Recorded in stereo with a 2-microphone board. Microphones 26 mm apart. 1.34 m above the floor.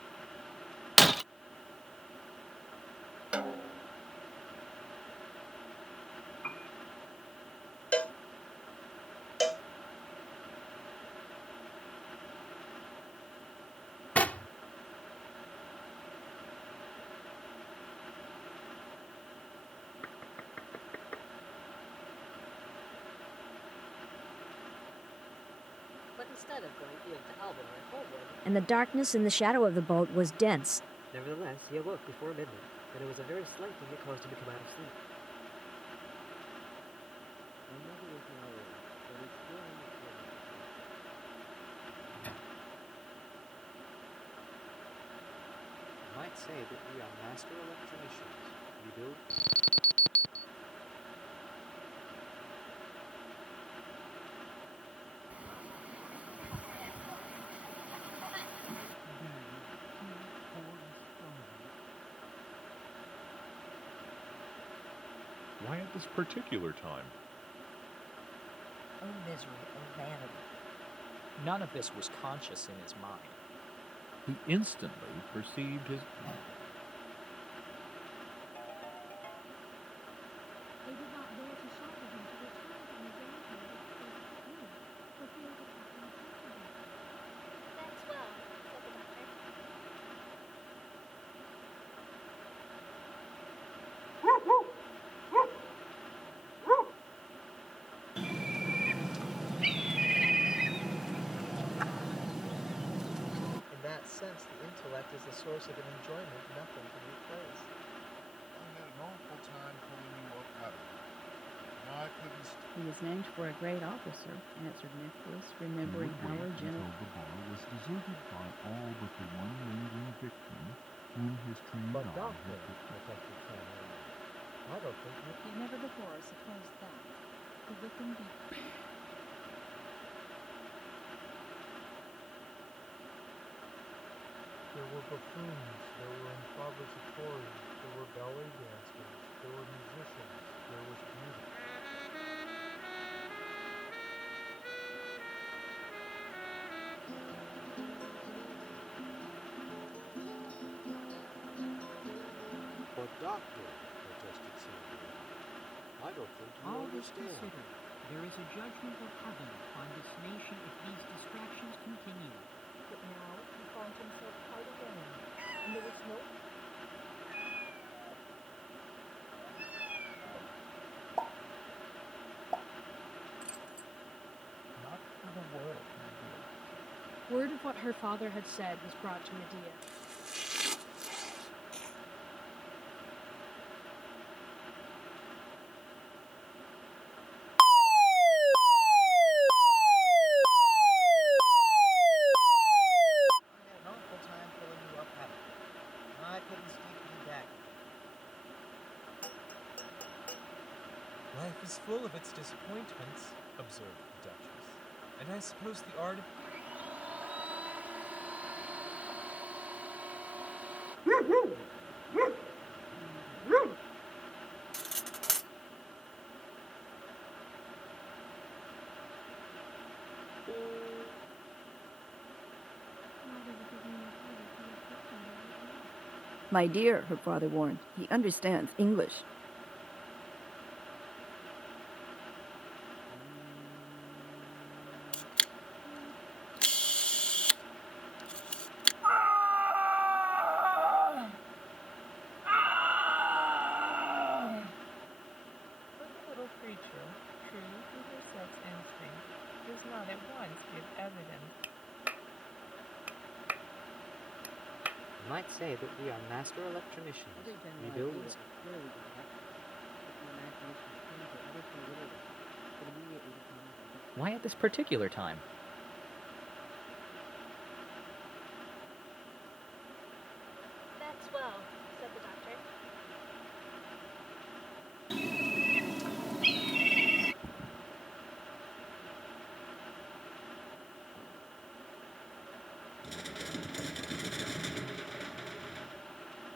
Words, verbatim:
Instead of going into Alban or Holwood. And the darkness in the shadow of the boat was dense. Nevertheless, he awoke before midnight, and it was a very slight thing that caused him to come out of sleep. I might say that we are master electricians. We build... Why at this particular time? Oh misery, oh vanity. None of this was conscious in his mind. He instantly perceived his... They did not dare to shout at him to return from his own home for fear of attacking the company. That's well, said the doctor. Sense, the intellect is the source of an enjoyment nothing can replace. I had an awful time pulling you up out of it. I couldn't... He was named for a great officer, answered Nicholas, remembering our general... The bar was deserted by all but the one lingering victim whom his trained but eye doctor, had protected. I don't think you... He never before supposed that. The victim be... There were buffoons, there were improvisatorios, there were ballet dancers, there were musicians, there was music. But doctor, protested Sylvia, I don't think you All understand. All this considered, there is a judgment of heaven on this nation if these distractions continue. But now he finds himself quite alone, and there was no... Not for the world, my dear. Word of what her father had said was brought to Medea. Life is full of its disappointments, observed the Duchess, and I suppose the art of... My dear, her father warned, he understands English. I might say that we are master electronicians. We build and... Why at this particular time? That's well, said the doctor.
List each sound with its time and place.
1.0 s breaking glass: 10° right (ahead or behind)
3.3 s a snare drum: 45° right (ahead or behind)
6.4 s a piano: 50° left (ahead or behind)
7.9 s a cowbell: 60° left (ahead or behind)
9.4 s a cowbell: 5° right (ahead or behind)
14.2 s knocking: 75° left (ahead or behind)
20.0 s knocking: 80° left
26.2 s a man speaking: 45° left (ahead or behind)
28.4 s a woman speaking: 20° right (ahead or behind)
31.1 s a man speaking: 65° right (ahead or behind)
37.7 s a man speaking: 55° left (ahead or behind)
41.9 s a microwave: 85° left
46.0 s a man speaking: 25° left (ahead or behind)
49.3 s an alarm: 50° left (ahead or behind)
55.3 s frying: 60° right (ahead or behind)
59.0 s a man speaking: 85° left
65.6 s a man speaking: 60° right (ahead or behind)
69.0 s a woman speaking: 45° left (ahead or behind)
71.4 s a man speaking: 40° right (ahead or behind)
74.3 s a man speaking: 80° right
76.2 s a whoosh: 50° left (ahead or behind)
78.5 s a ringtone: 85° left
80.8 s a woman speaking: 15° right (ahead or behind)
87.8 s a woman speaking: 20° right (ahead or behind)
94.2 s a dog barking: 45° left (ahead or behind)
98.2 s a bird: 25° right (ahead or behind)
103.7 s a man speaking: 35° left (ahead or behind)
108.5 s a man speaking: 25° right (ahead or behind)
112.8 s a woman speaking: 60° right (ahead or behind)
115.8 s a man speaking: 45° left (ahead or behind)
121.9 s a man speaking: 85° right
125.4 s a woman speaking: 45° left (ahead or behind)
128.5 s whispering: 60° left (ahead or behind)
134.7 s a man speaking: 45° left (ahead or behind)
141.5 s a trumpet: 5° left (ahead or behind)
147.1 s a guitar: 55° left (ahead or behind)
153.0 s a man speaking: 25° right (ahead or behind)
156.6 s a man speaking: 65° left (ahead or behind)
162.9 s a woman speaking: 80° left
165.4 s a cat meowing: 65° right (ahead or behind)
171.2 s a pop: 10° left (ahead or behind)
173.4 s keys jangling: 45° right (ahead or behind)
174.8 s a man speaking: 75° right (ahead or behind)
177.3 s a woman speaking: 50° right (ahead or behind)
179.8 s chopping: 25° right (ahead or behind)
181.7 s a dropped coin: 30° left (ahead or behind)
187.6 s a fire alarm: 10° right (ahead or behind)
193.5 s a man speaking: 45° left (ahead or behind)
199.2 s a bell: 85° left
201.3 s a man speaking: 20° left (ahead or behind)
206.4 s a blender: 80° right
211.1 s a dog barking: 30° right (ahead or behind)
214.7 s cutlery clinking: 15° left (ahead or behind)
220.5 s a piano: 30° left (ahead or behind)
223.2 s a woman speaking: 75° left (ahead or behind)
226.5 s a woman speaking: 75° right (ahead or behind)
233.1 s singing: 85° left
235.1 s a camera shutter: 40° left (ahead or behind)
239.0 s a scream: 85° right
246.0 s a woman speaking: 80° left
251.6 s a clap: 85° right
255.2 s a man speaking: 60° right (ahead or behind)
257.4 s a man speaking: 75° left (ahead or behind)
264.2 s a man speaking: 65° right (ahead or behind)
271.0 s a woman speaking: 40° right (ahead or behind)
275.1 s a bird: 5° left (ahead or behind)
277.4 s a thud: 70° left (ahead or behind)
283.0 s dishes clattering: 5° left (ahead or behind)